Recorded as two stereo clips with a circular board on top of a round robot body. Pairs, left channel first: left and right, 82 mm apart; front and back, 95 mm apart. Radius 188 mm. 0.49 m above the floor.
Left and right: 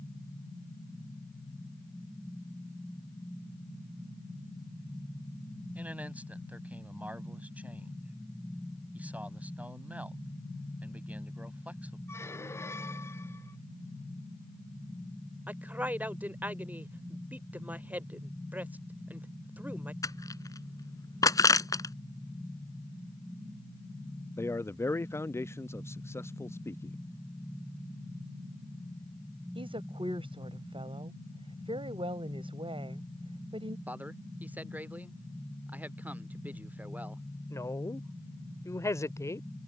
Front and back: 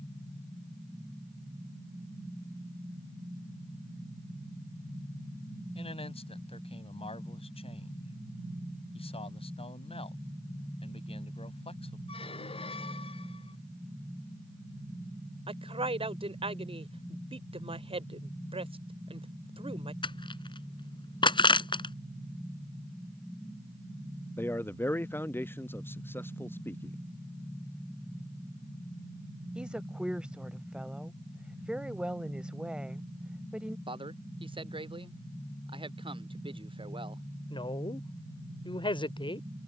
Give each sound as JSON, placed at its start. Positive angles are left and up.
{"t": 5.8, "sound": "a man speaking", "azimuth_deg": -20}
{"t": 12.1, "sound": "a squeak", "azimuth_deg": 30}
{"t": 15.5, "sound": "a woman speaking", "azimuth_deg": -160}
{"t": 20.0, "sound": "crushing", "azimuth_deg": 40}
{"t": 24.4, "sound": "a man speaking", "azimuth_deg": 55}
{"t": 29.6, "sound": "a woman speaking", "azimuth_deg": -100}
{"t": 33.9, "sound": "a man speaking", "azimuth_deg": -160}
{"t": 37.5, "sound": "a woman speaking", "azimuth_deg": 35}